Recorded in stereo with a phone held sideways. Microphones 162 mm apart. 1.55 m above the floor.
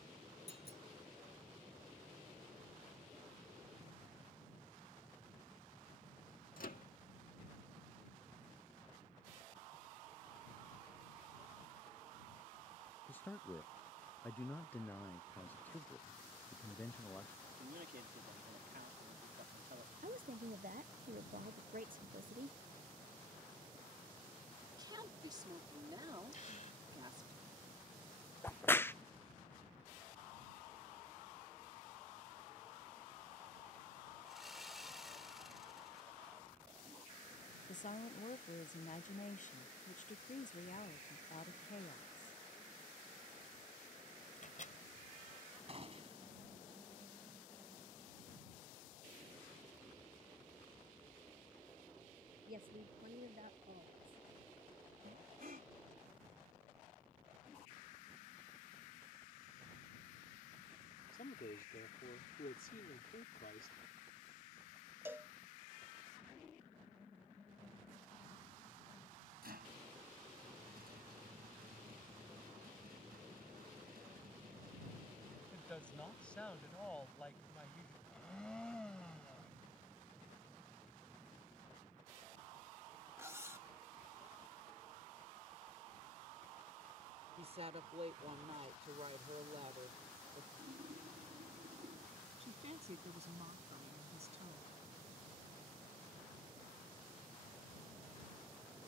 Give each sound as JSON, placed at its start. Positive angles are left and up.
{"t": 0.5, "sound": "a clunk", "side_deg": -45}
{"t": 6.6, "sound": "a microwave", "side_deg": 70}
{"t": 13.1, "sound": "a man speaking", "side_deg": 10}
{"t": 17.5, "sound": "a man speaking", "side_deg": -80}
{"t": 20.0, "sound": "a woman speaking", "side_deg": -65}
{"t": 24.6, "sound": "a woman speaking", "side_deg": -30}
{"t": 26.3, "sound": "a gasp", "side_deg": 55}
{"t": 28.4, "sound": "a crack", "side_deg": 15}
{"t": 34.3, "sound": "sawing", "side_deg": 0}
{"t": 37.7, "sound": "a woman speaking", "side_deg": 55}
{"t": 44.4, "sound": "a microwave", "side_deg": 60}
{"t": 45.7, "sound": "a gunshot", "side_deg": -40}
{"t": 52.5, "sound": "a woman speaking", "side_deg": -70}
{"t": 55.0, "sound": "breathing", "side_deg": -70}
{"t": 61.1, "sound": "a man speaking", "side_deg": 75}
{"t": 65.0, "sound": "a cowbell", "side_deg": -15}
{"t": 69.4, "sound": "a rattle", "side_deg": -80}
{"t": 75.5, "sound": "a woman speaking", "side_deg": 10}
{"t": 78.1, "sound": "a blender", "side_deg": 5}
{"t": 83.2, "sound": "cutlery clinking", "side_deg": -20}
{"t": 87.4, "sound": "a woman speaking", "side_deg": -45}
{"t": 90.6, "sound": "a splash", "side_deg": -60}
{"t": 92.4, "sound": "a woman speaking", "side_deg": -45}